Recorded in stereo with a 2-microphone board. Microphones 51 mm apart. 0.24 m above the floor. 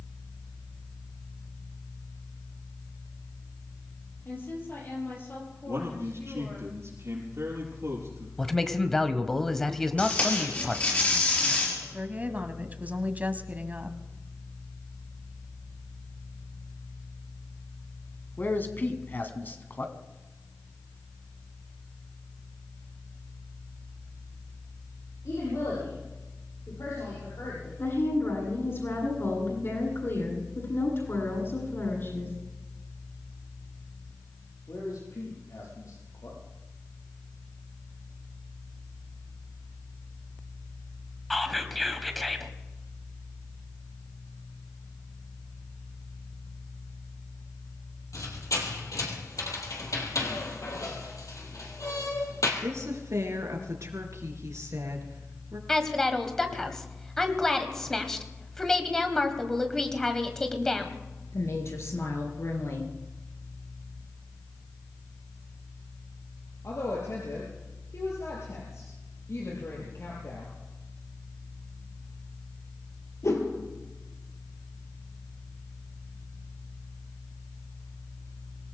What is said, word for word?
And since I am myself poor One of and these pure, chieftains came fairly close to the What makes him valuable is that he is not from these parts. Sergey Ivanovich was only just getting up. Where is Pete? Asked Missus Cluck. Even Willoughby, who personally preferred it. The handwriting is rather bold, very clear, with no twirls or flourishes. Where is Pete? Asked Missus Cluck. Who you became? This affair of the turkey, he said. As for that old duck house, I'm glad it's smashed, for maybe now Martha will agree to having it taken down. The Major smiled grimly. Although attentive, he was not tense, even during the countdown.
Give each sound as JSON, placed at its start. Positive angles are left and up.
{"t": 4.2, "sound": "a woman speaking", "side_deg": 40, "distance_m": 6.0}
{"t": 5.7, "sound": "a man speaking", "side_deg": -55, "distance_m": 6.0}
{"t": 8.4, "sound": "a man speaking", "side_deg": 5, "distance_m": 1.1}
{"t": 10.0, "sound": "tape being pulled", "side_deg": 25, "distance_m": 5.5}
{"t": 11.9, "sound": "a woman speaking", "side_deg": -30, "distance_m": 1.4}
{"t": 18.4, "sound": "a man speaking", "side_deg": 35, "distance_m": 1.9}
{"t": 25.2, "sound": "a woman speaking", "side_deg": 70, "distance_m": 9.0}
{"t": 27.8, "sound": "a woman speaking", "side_deg": 45, "distance_m": 9.5}
{"t": 34.7, "sound": "a man speaking", "side_deg": 80, "distance_m": 7.0}
{"t": 41.3, "sound": "whispering", "side_deg": 0, "distance_m": 1.6}
{"t": 48.1, "sound": "a squeak", "side_deg": 80, "distance_m": 3.5}
{"t": 52.6, "sound": "a woman speaking", "side_deg": -70, "distance_m": 4.0}
{"t": 55.7, "sound": "a woman speaking", "side_deg": 10, "distance_m": 1.6}
{"t": 61.3, "sound": "a woman speaking", "side_deg": 60, "distance_m": 3.5}
{"t": 66.6, "sound": "a woman speaking", "side_deg": 60, "distance_m": 5.5}
{"t": 73.2, "sound": "a whoosh", "side_deg": 70, "distance_m": 4.5}